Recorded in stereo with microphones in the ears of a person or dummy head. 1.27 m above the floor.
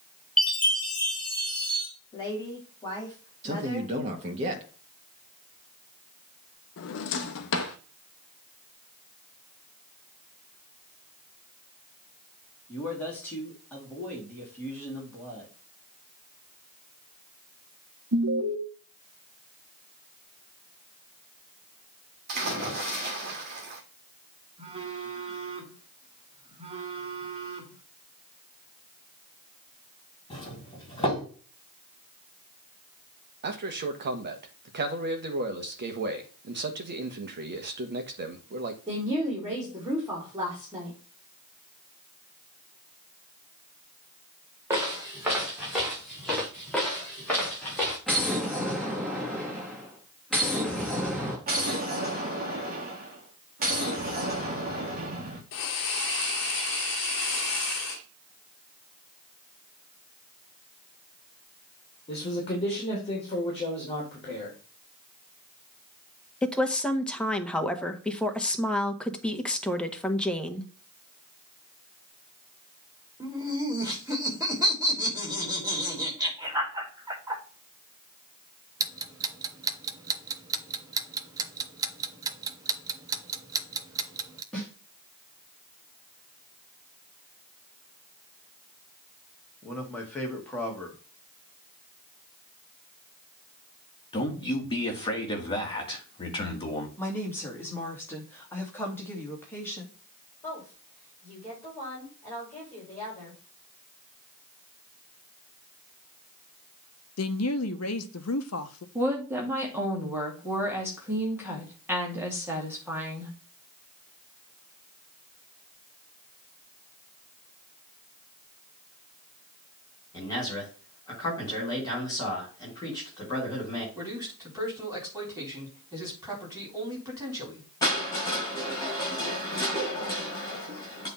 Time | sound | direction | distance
0.4 | a chime | centre (ahead or behind) | 5.5 m
2.1 | a woman speaking | 20° left (ahead or behind) | 2.5 m
3.4 | a man speaking | 35° right (ahead or behind) | 1.2 m
6.8 | a drawer | 60° left (ahead or behind) | 0.8 m
12.7 | a man speaking | 5° left (ahead or behind) | 3.5 m
18.1 | an alarm | 80° right | 1.5 m
22.3 | a splash | 50° right (ahead or behind) | 1.8 m
24.6 | a phone buzzing | 30° right (ahead or behind) | 3 m
30.3 | a doorbell | 20° left (ahead or behind) | 4.5 m
33.4 | a man speaking | 50° right (ahead or behind) | 1.3 m
38.9 | a woman speaking | 15° right (ahead or behind) | 3 m
44.7 | footsteps | 15° right (ahead or behind) | 3.5 m
48.1 | an explosion | centre (ahead or behind) | 3.5 m
51.5 | an explosion | 45° right (ahead or behind) | 1.6 m
55.5 | a hiss | 60° left (ahead or behind) | 1.2 m
62.1 | a man speaking | 25° left (ahead or behind) | 2.5 m
66.4 | a woman speaking | 5° left (ahead or behind) | 1.2 m
73.2 | laughter | 20° right (ahead or behind) | 3 m
78.8 | ticking | 15° right (ahead or behind) | 0.9 m
84.5 | a snare drum | 5° left (ahead or behind) | 3.5 m
89.6 | a man speaking | 5° left (ahead or behind) | 2 m
94.1 | a man speaking | 25° left (ahead or behind) | 2.0 m
97.0 | a woman speaking | 10° left (ahead or behind) | 2.5 m
100.4 | a woman speaking | 10° left (ahead or behind) | 5.5 m
107.2 | a woman speaking | 75° left (ahead or behind) | 0.9 m
109.0 | a woman speaking | 10° right (ahead or behind) | 2.5 m
120.1 | a man speaking | 20° left (ahead or behind) | 5.5 m
124.0 | a man speaking | 15° right (ahead or behind) | 4 m
127.8 | crushing | 15° left (ahead or behind) | 4.5 m